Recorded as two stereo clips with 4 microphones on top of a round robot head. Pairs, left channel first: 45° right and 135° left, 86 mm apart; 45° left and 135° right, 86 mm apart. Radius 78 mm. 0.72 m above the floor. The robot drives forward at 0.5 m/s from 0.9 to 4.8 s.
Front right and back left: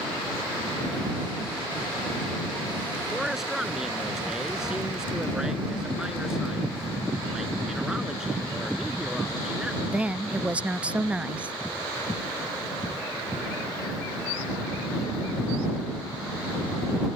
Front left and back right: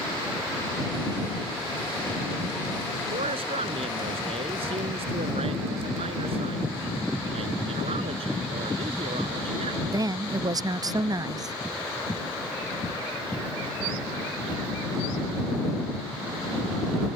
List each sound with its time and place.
3.1 s a man speaking: 135° right; by 9.7 s 140° right
9.8 s a woman speaking: 155° right